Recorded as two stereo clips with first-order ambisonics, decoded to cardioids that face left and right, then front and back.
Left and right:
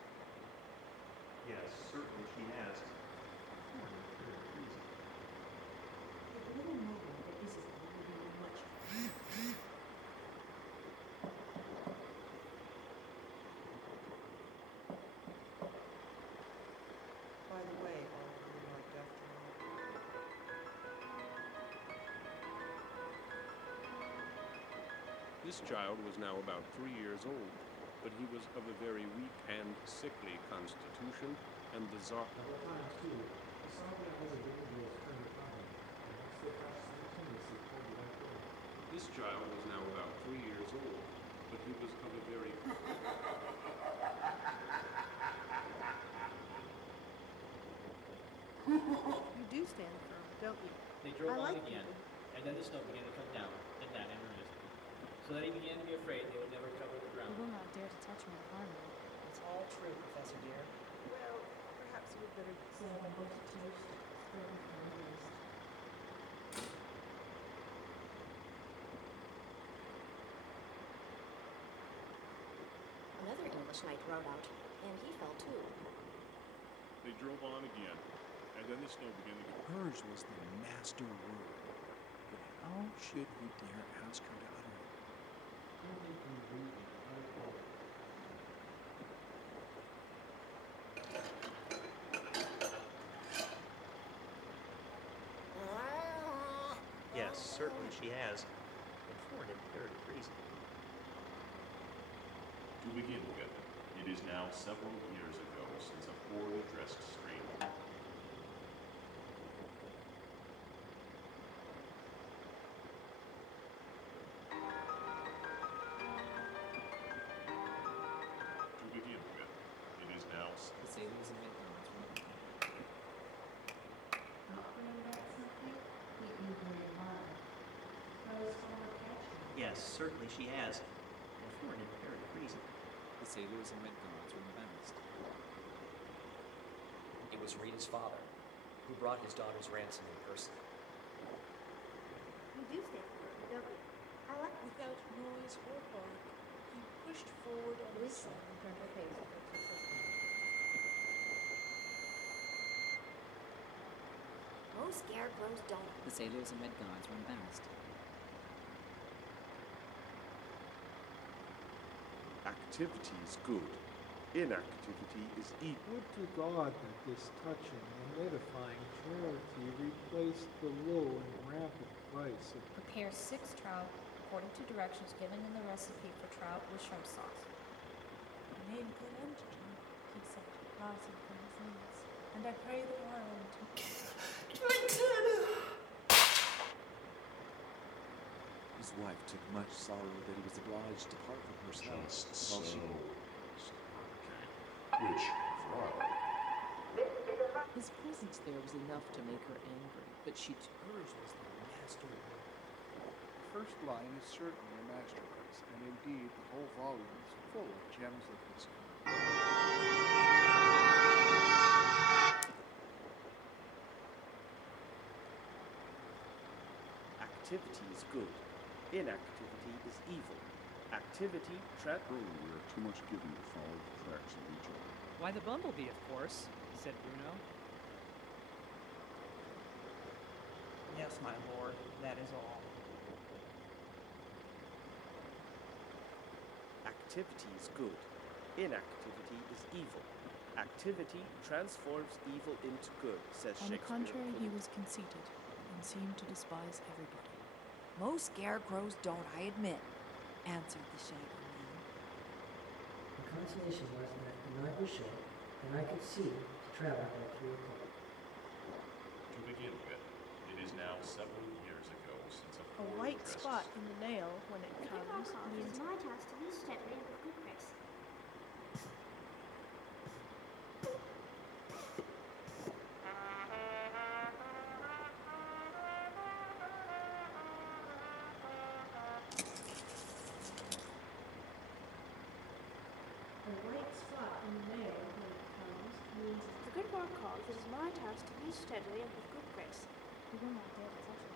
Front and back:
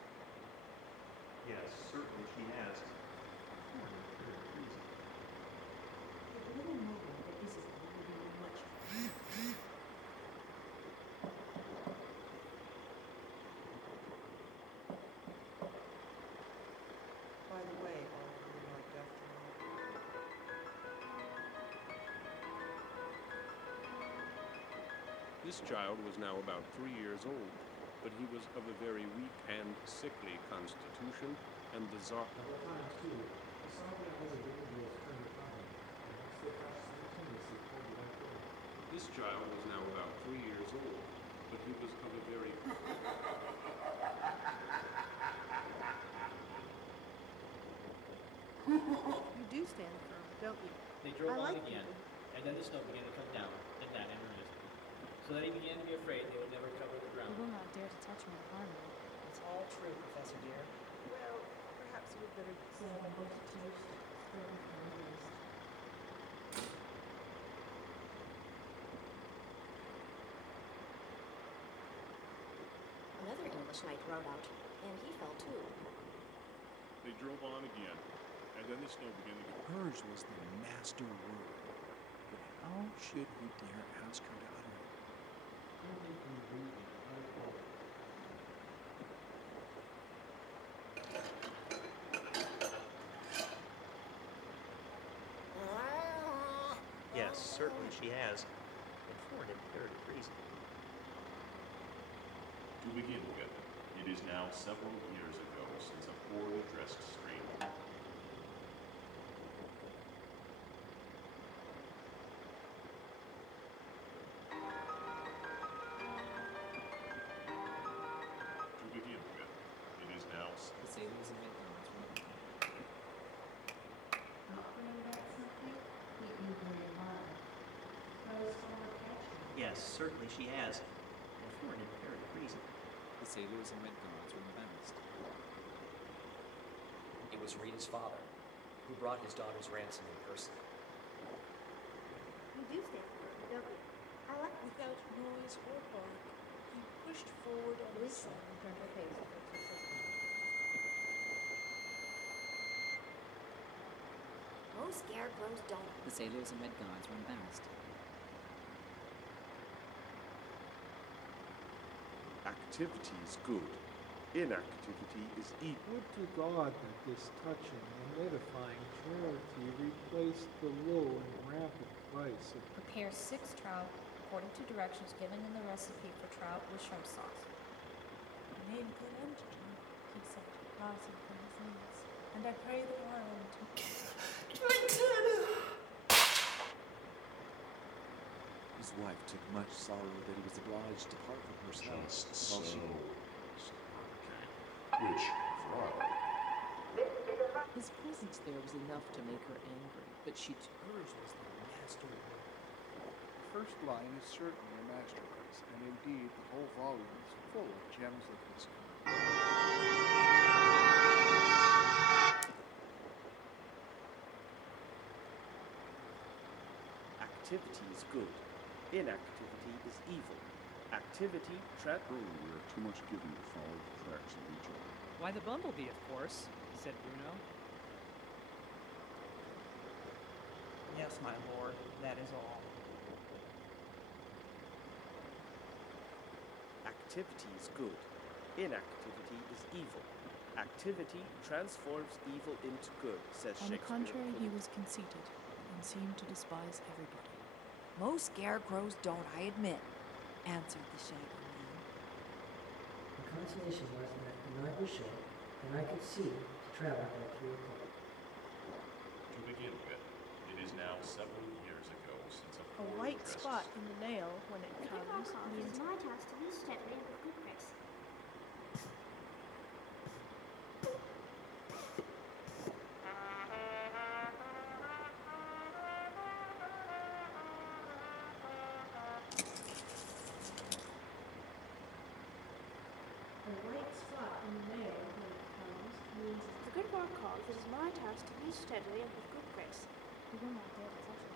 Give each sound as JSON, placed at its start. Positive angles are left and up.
{"t": 1.4, "sound": "a man speaking", "azimuth_deg": 0, "distance_m": 6.5}
{"t": 6.3, "sound": "a woman speaking", "azimuth_deg": -55, "distance_m": 5.5}
{"t": 8.7, "sound": "a phone buzzing", "azimuth_deg": -125, "distance_m": 3.5}
{"t": 11.2, "sound": "knocking", "azimuth_deg": -140, "distance_m": 4.5}
{"t": 17.5, "sound": "a woman speaking", "azimuth_deg": -125, "distance_m": 3.5}
{"t": 19.6, "sound": "a piano", "azimuth_deg": -40, "distance_m": 2.5}
{"t": 25.4, "sound": "a man speaking", "azimuth_deg": 40, "distance_m": 0.6}
{"t": 32.4, "sound": "a man speaking", "azimuth_deg": -105, "distance_m": 6.5}
{"t": 38.9, "sound": "a man speaking", "azimuth_deg": -30, "distance_m": 6.0}
{"t": 42.6, "sound": "laughter", "azimuth_deg": -125, "distance_m": 5.5}
{"t": 49.3, "sound": "a woman speaking", "azimuth_deg": 120, "distance_m": 1.0}
{"t": 51.0, "sound": "a man speaking", "azimuth_deg": -5, "distance_m": 4.5}
{"t": 57.3, "sound": "a woman speaking", "azimuth_deg": 25, "distance_m": 0.6}
{"t": 59.2, "sound": "a man speaking", "azimuth_deg": -45, "distance_m": 4.0}
{"t": 61.1, "sound": "a woman speaking", "azimuth_deg": 50, "distance_m": 3.0}
{"t": 62.7, "sound": "a woman speaking", "azimuth_deg": -130, "distance_m": 7.5}
{"t": 66.5, "sound": "a door slam", "azimuth_deg": 175, "distance_m": 1.4}
{"t": 73.2, "sound": "a woman speaking", "azimuth_deg": -75, "distance_m": 2.0}
{"t": 77.0, "sound": "a man speaking", "azimuth_deg": -115, "distance_m": 1.0}
{"t": 79.6, "sound": "a man speaking", "azimuth_deg": 140, "distance_m": 0.8}
{"t": 85.8, "sound": "a man speaking", "azimuth_deg": -55, "distance_m": 9.0}
{"t": 91.0, "sound": "dishes clattering", "azimuth_deg": -135, "distance_m": 7.5}
{"t": 95.5, "sound": "crying", "azimuth_deg": 25, "distance_m": 0.7}
{"t": 97.1, "sound": "a man speaking", "azimuth_deg": 5, "distance_m": 2.0}
{"t": 102.8, "sound": "a man speaking", "azimuth_deg": -145, "distance_m": 4.5}
{"t": 107.6, "sound": "a snare drum", "azimuth_deg": 95, "distance_m": 0.7}
{"t": 114.5, "sound": "a piano", "azimuth_deg": 80, "distance_m": 3.0}
{"t": 118.8, "sound": "a man speaking", "azimuth_deg": -90, "distance_m": 3.5}
{"t": 120.8, "sound": "a man speaking", "azimuth_deg": -125, "distance_m": 7.5}
{"t": 122.2, "sound": "a clap", "azimuth_deg": -145, "distance_m": 2.5}
{"t": 124.5, "sound": "a woman speaking", "azimuth_deg": -55, "distance_m": 10.0}
{"t": 129.6, "sound": "a man speaking", "azimuth_deg": -135, "distance_m": 5.5}
{"t": 133.2, "sound": "a man speaking", "azimuth_deg": -30, "distance_m": 1.2}
{"t": 137.3, "sound": "a man speaking", "azimuth_deg": -100, "distance_m": 3.5}
{"t": 142.5, "sound": "a woman speaking", "azimuth_deg": 25, "distance_m": 3.0}
{"t": 144.6, "sound": "a woman speaking", "azimuth_deg": -10, "distance_m": 2.5}
{"t": 147.9, "sound": "a woman speaking", "azimuth_deg": -40, "distance_m": 2.5}
{"t": 149.5, "sound": "a flute", "azimuth_deg": -75, "distance_m": 1.5}
{"t": 154.7, "sound": "a woman speaking", "azimuth_deg": -110, "distance_m": 2.0}
{"t": 156.1, "sound": "a man speaking", "azimuth_deg": 125, "distance_m": 1.1}
{"t": 162.4, "sound": "a man speaking", "azimuth_deg": -120, "distance_m": 1.1}
{"t": 165.9, "sound": "a man speaking", "azimuth_deg": 145, "distance_m": 1.7}
{"t": 172.7, "sound": "a woman speaking", "azimuth_deg": 45, "distance_m": 4.0}
{"t": 178.6, "sound": "a woman speaking", "azimuth_deg": 5, "distance_m": 4.0}
{"t": 183.8, "sound": "a sneeze", "azimuth_deg": -145, "distance_m": 3.5}
{"t": 186.1, "sound": "a gunshot", "azimuth_deg": 100, "distance_m": 0.5}
{"t": 188.8, "sound": "a man speaking", "azimuth_deg": -145, "distance_m": 1.8}
{"t": 191.8, "sound": "a man speaking", "azimuth_deg": 25, "distance_m": 4.5}
{"t": 194.9, "sound": "a fire alarm", "azimuth_deg": -140, "distance_m": 1.5}
{"t": 197.8, "sound": "a woman speaking", "azimuth_deg": -105, "distance_m": 1.1}
{"t": 200.8, "sound": "a man speaking", "azimuth_deg": -30, "distance_m": 2.5}
{"t": 203.4, "sound": "a man speaking", "azimuth_deg": -5, "distance_m": 1.1}
{"t": 209.1, "sound": "a car horn", "azimuth_deg": -135, "distance_m": 3.5}
{"t": 212.4, "sound": "a pop", "azimuth_deg": 90, "distance_m": 0.6}
{"t": 217.2, "sound": "a man speaking", "azimuth_deg": -175, "distance_m": 1.2}
{"t": 222.1, "sound": "a man speaking", "azimuth_deg": 120, "distance_m": 0.9}
{"t": 225.2, "sound": "a man speaking", "azimuth_deg": -95, "distance_m": 0.5}
{"t": 230.9, "sound": "a woman speaking", "azimuth_deg": 30, "distance_m": 4.0}
{"t": 236.8, "sound": "a man speaking", "azimuth_deg": -65, "distance_m": 0.6}
{"t": 243.6, "sound": "a woman speaking", "azimuth_deg": 175, "distance_m": 0.6}
{"t": 248.0, "sound": "a woman speaking", "azimuth_deg": 5, "distance_m": 0.6}
{"t": 253.2, "sound": "a man speaking", "azimuth_deg": -110, "distance_m": 10.0}
{"t": 259.3, "sound": "a man speaking", "azimuth_deg": -150, "distance_m": 5.5}
{"t": 262.8, "sound": "a woman speaking", "azimuth_deg": 65, "distance_m": 1.1}
{"t": 264.8, "sound": "a woman speaking", "azimuth_deg": 0, "distance_m": 6.0}
{"t": 268.7, "sound": "a pop", "azimuth_deg": 0, "distance_m": 5.5}
{"t": 273.0, "sound": "a trumpet", "azimuth_deg": -50, "distance_m": 2.5}
{"t": 279.3, "sound": "a bird", "azimuth_deg": -15, "distance_m": 5.0}
{"t": 283.4, "sound": "a woman speaking", "azimuth_deg": -105, "distance_m": 8.5}
{"t": 286.6, "sound": "a woman speaking", "azimuth_deg": 175, "distance_m": 2.0}
{"t": 290.3, "sound": "a woman speaking", "azimuth_deg": 80, "distance_m": 0.9}